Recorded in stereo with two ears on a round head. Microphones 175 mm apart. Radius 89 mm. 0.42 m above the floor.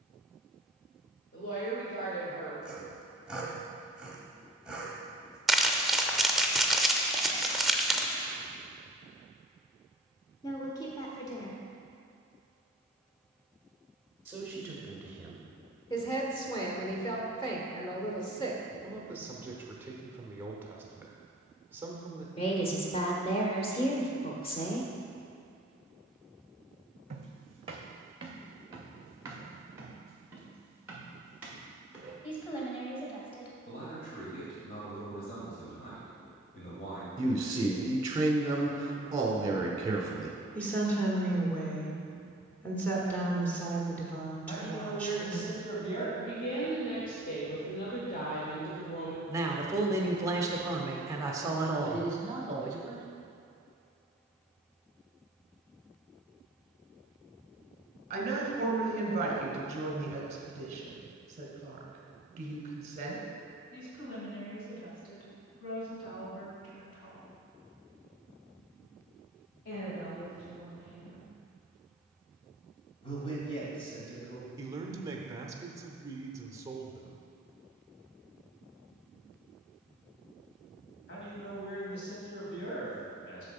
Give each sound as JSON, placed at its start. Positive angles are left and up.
{"t": 1.3, "sound": "a woman speaking", "side_deg": 40, "distance_m": 1.6}
{"t": 2.6, "sound": "sawing", "side_deg": -5, "distance_m": 1.4}
{"t": 5.5, "sound": "crumpling", "side_deg": 0, "distance_m": 0.5}
{"t": 10.4, "sound": "a woman speaking", "side_deg": 20, "distance_m": 0.8}
{"t": 14.2, "sound": "a man speaking", "side_deg": -10, "distance_m": 1.9}
{"t": 15.9, "sound": "a woman speaking", "side_deg": 25, "distance_m": 1.1}
{"t": 18.8, "sound": "a man speaking", "side_deg": -10, "distance_m": 1.0}
{"t": 22.4, "sound": "a woman speaking", "side_deg": 30, "distance_m": 1.1}
{"t": 27.1, "sound": "footsteps", "side_deg": -40, "distance_m": 1.2}
{"t": 32.2, "sound": "a woman speaking", "side_deg": 30, "distance_m": 2.0}
{"t": 33.7, "sound": "a man speaking", "side_deg": 40, "distance_m": 1.8}
{"t": 37.2, "sound": "a man speaking", "side_deg": -20, "distance_m": 1.0}
{"t": 40.5, "sound": "a woman speaking", "side_deg": 10, "distance_m": 1.3}
{"t": 44.5, "sound": "a man speaking", "side_deg": 30, "distance_m": 3.0}
{"t": 46.2, "sound": "a woman speaking", "side_deg": 45, "distance_m": 1.2}
{"t": 49.3, "sound": "a man speaking", "side_deg": -15, "distance_m": 0.8}
{"t": 51.8, "sound": "a man speaking", "side_deg": -15, "distance_m": 0.9}
{"t": 58.1, "sound": "a woman speaking", "side_deg": -40, "distance_m": 1.9}
{"t": 63.7, "sound": "a woman speaking", "side_deg": 70, "distance_m": 2.5}
{"t": 69.7, "sound": "a woman speaking", "side_deg": 55, "distance_m": 2.0}
{"t": 73.0, "sound": "a man speaking", "side_deg": 30, "distance_m": 2.0}
{"t": 74.6, "sound": "a man speaking", "side_deg": -15, "distance_m": 0.7}
{"t": 81.1, "sound": "a man speaking", "side_deg": 65, "distance_m": 2.5}